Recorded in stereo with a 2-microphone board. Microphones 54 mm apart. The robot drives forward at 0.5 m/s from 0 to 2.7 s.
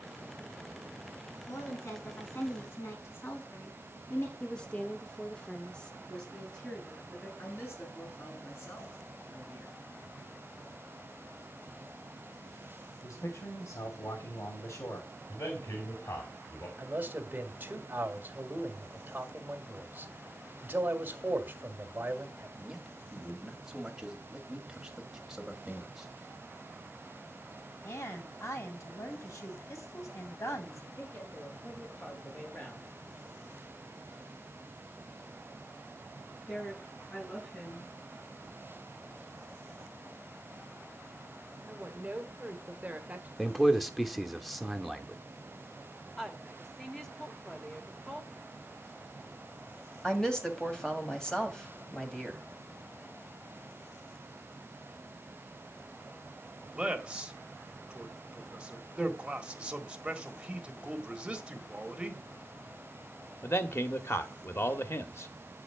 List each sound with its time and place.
1.5 s a woman speaking: 50° left (ahead or behind), 4 m; by 4.3 s 45° left (ahead or behind), 4.5 m
4.4 s a woman speaking: 15° left (ahead or behind), 0.8 m
6.0 s a woman speaking: 15° left (ahead or behind), 8.5 m
7.4 s a woman speaking: 45° left (ahead or behind), 7.5 m
13.0 s a man speaking: 65° left (ahead or behind), 2.5 m
15.3 s a man speaking: 65° left (ahead or behind), 3.5 m
16.8 s a man speaking: 35° right (ahead or behind), 1.8 m
22.6 s a man speaking: 10° right (ahead or behind), 2.5 m
27.8 s a woman speaking: 60° left (ahead or behind), 3 m
31.0 s a man speaking: 35° left (ahead or behind), 6.5 m
36.5 s a woman speaking: 30° left (ahead or behind), 7.5 m
41.7 s a woman speaking: 25° right (ahead or behind), 1.5 m
43.4 s a man speaking: centre (ahead or behind), 0.8 m
46.2 s a woman speaking: 5° left (ahead or behind), 1.9 m
50.0 s a woman speaking: 10° left (ahead or behind), 2 m
56.6 s a man speaking: 20° right (ahead or behind), 1.7 m
63.4 s a man speaking: 50° left (ahead or behind), 1.3 m